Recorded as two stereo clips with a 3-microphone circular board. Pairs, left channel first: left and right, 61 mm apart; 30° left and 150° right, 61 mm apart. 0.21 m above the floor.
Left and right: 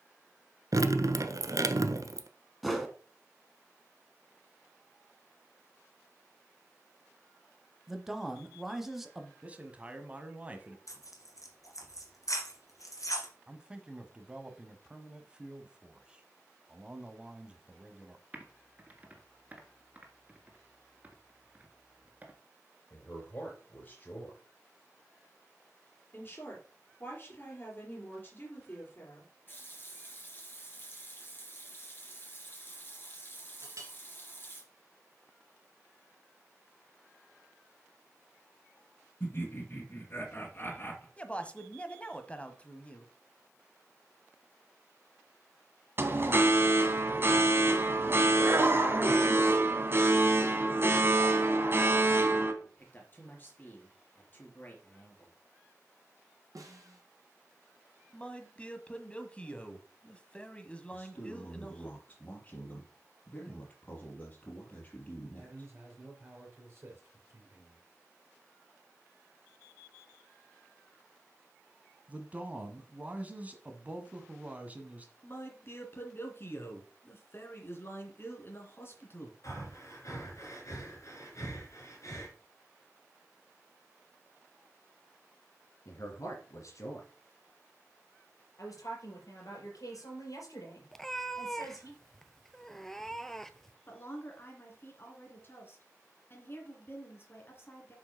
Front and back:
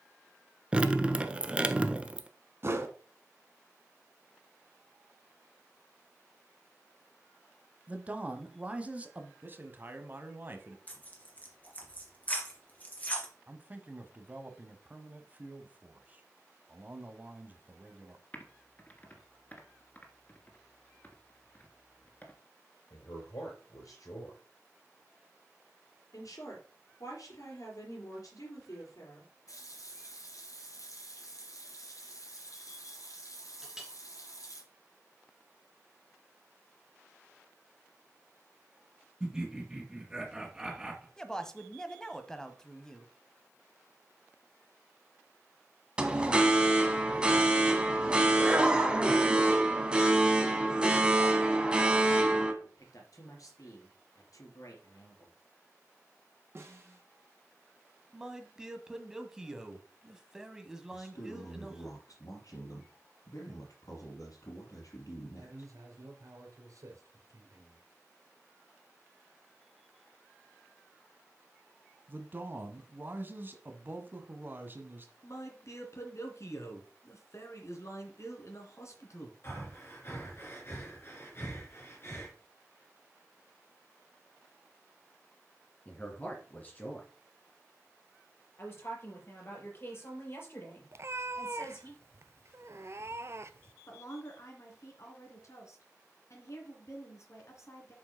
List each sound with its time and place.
0.7 s dripping: 80° right, 0.8 m
2.6 s a whoosh: straight behind, 1.5 m
7.9 s a man speaking: 170° right, 1.0 m
9.4 s a man speaking: 140° right, 1.3 m
10.9 s tearing paper: 90° left, 2.5 m
13.5 s a man speaking: 145° right, 1.1 m
18.3 s typing on a keyboard: 30° right, 1.8 m
22.9 s a man speaking: 35° left, 4.5 m
26.1 s a woman speaking: 35° left, 4 m
29.5 s a running tap: 35° left, 3 m
33.6 s a clink: 70° right, 1.8 m
39.2 s laughter: 130° left, 2.5 m
41.2 s a woman speaking: 90° left, 1.0 m
46.0 s an alarm: 85° right, 1.4 m
52.6 s a man speaking: 35° left, 3.5 m
56.5 s a snare drum: 105° right, 3 m
58.1 s a man speaking: 140° left, 1.3 m
60.9 s a man speaking: 25° left, 4 m
65.4 s a man speaking: 135° right, 3.5 m
72.1 s a man speaking: 135° right, 1.2 m
75.2 s a man speaking: 50° left, 2.5 m
79.4 s breathing: 75° left, 3 m
85.8 s a man speaking: 90° left, 2 m
88.6 s a woman speaking: 75° left, 4 m
90.9 s a cat meowing: 175° left, 0.5 m
93.9 s a woman speaking: 45° left, 2.5 m